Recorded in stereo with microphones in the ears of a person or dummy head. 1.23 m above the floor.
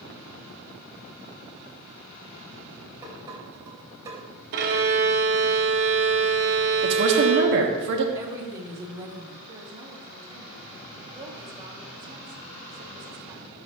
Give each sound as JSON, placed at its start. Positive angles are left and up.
{"t": 3.0, "sound": "dishes clattering", "side_deg": -25, "distance_m": 3.5}
{"t": 4.5, "sound": "a violin", "side_deg": -45, "distance_m": 1.0}
{"t": 6.8, "sound": "a woman speaking", "side_deg": -70, "distance_m": 2.0}
{"t": 8.2, "sound": "a woman speaking", "side_deg": -25, "distance_m": 2.5}
{"t": 9.5, "sound": "a woman speaking", "side_deg": -30, "distance_m": 2.0}